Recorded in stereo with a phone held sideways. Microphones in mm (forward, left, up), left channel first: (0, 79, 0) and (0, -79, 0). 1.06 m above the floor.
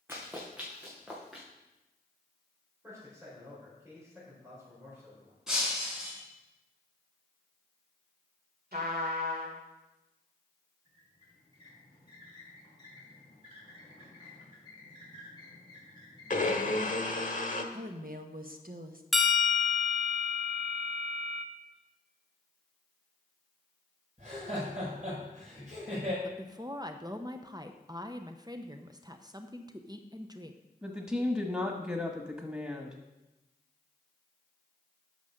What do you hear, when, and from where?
0.1 s running footsteps: 15° right (ahead or behind), 3 m; by 1.4 s centre (ahead or behind), 4.5 m
2.8 s a man speaking: 15° right (ahead or behind), 4.5 m
5.5 s breaking glass: 5° right (ahead or behind), 5 m
8.7 s a trumpet: 70° right (ahead or behind), 2 m
10.8 s a squeak: 30° left (ahead or behind), 5.5 m
16.3 s a blender: 55° left (ahead or behind), 1.1 m
17.7 s a woman speaking: 65° right (ahead or behind), 1.1 m
19.1 s a bell: centre (ahead or behind), 1.1 m
24.2 s laughter: 50° right (ahead or behind), 5 m
26.2 s a woman speaking: 25° right (ahead or behind), 0.6 m
30.8 s a woman speaking: 15° right (ahead or behind), 1.0 m